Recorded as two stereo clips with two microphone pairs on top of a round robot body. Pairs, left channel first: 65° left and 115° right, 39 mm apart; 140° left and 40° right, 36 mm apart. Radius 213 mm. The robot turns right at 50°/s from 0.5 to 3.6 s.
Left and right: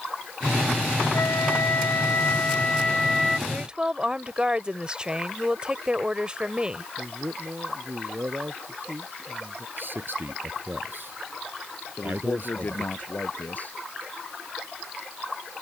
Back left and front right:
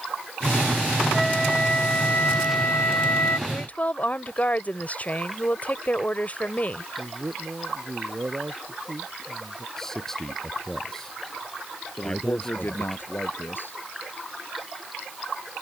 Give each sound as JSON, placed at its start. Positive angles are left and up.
{"t": 1.1, "sound": "a flute", "azimuth_deg": 50}
{"t": 3.5, "sound": "a woman speaking", "azimuth_deg": 175}
{"t": 7.0, "sound": "a man speaking", "azimuth_deg": -95}
{"t": 9.8, "sound": "a man speaking", "azimuth_deg": -145}
{"t": 12.0, "sound": "a man speaking", "azimuth_deg": 110}